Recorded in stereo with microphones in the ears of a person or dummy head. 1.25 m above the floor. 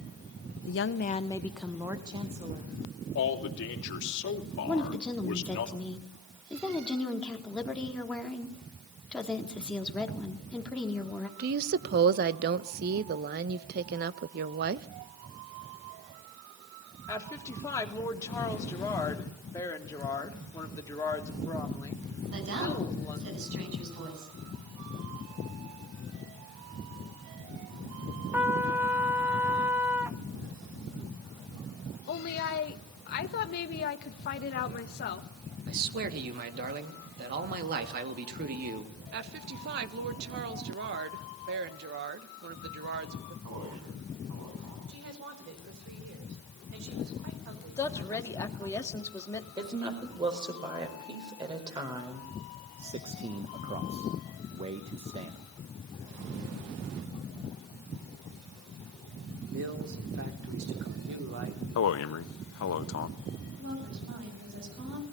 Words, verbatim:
The young man may become Lord Chancellor. All the dangers so far. One of the gentlemen said not... to me, "Is that a genuine cap of liberty you're wearing?" It was Aunt Cecile's red one, and pretty near wore out. Do you suppose I don't see the line you've taken up with your wife? At fifty-five, Lord Charles Gerard, Baron Gerard, one of the Gerards of Bromley. Madame, said a stranger's voice. Only I... I thought maybe I could fight it out myself. I swear to you, my darling, that all my life I will be true to you. At fifty-five, Lord Charles Gerard, Baron Gerard, one of the Gerards of Bromley. She has wanted it for three years, and she was quite hungry. Dutch ready acquiescence was meant... Its method was to buy a piece at a time. Sixteen across. Way to stand. Mills and factories took on new life. Hello, Emery. Hello, Tom.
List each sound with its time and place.
0.7 s a woman speaking: 65° left (ahead or behind), 1.1 m; by 2.8 s 25° right (ahead or behind), 2.5 m
3.1 s a man speaking: 60° left (ahead or behind), 2.5 m
4.7 s a woman speaking: centre (ahead or behind), 3 m
11.4 s a woman speaking: 55° right (ahead or behind), 0.9 m
17.1 s a woman speaking: 15° left (ahead or behind), 3 m
22.3 s a woman speaking: 75° right (ahead or behind), 9 m
28.3 s a trumpet: 5° right (ahead or behind), 0.6 m
32.1 s a woman speaking: 50° left (ahead or behind), 1.2 m
35.7 s a man speaking: 55° right (ahead or behind), 2.5 m
39.1 s a woman speaking: 60° right (ahead or behind), 1.3 m
43.4 s a man speaking: 55° right (ahead or behind), 9 m
44.9 s a woman speaking: 45° right (ahead or behind), 4.5 m
47.8 s a woman speaking: 15° left (ahead or behind), 2 m
49.6 s a woman speaking: 25° right (ahead or behind), 5 m
52.8 s a man speaking: 20° right (ahead or behind), 0.9 m
59.5 s a man speaking: 50° right (ahead or behind), 3 m
61.8 s a man speaking: 70° left (ahead or behind), 1.0 m
63.6 s a woman speaking: 70° right (ahead or behind), 7.5 m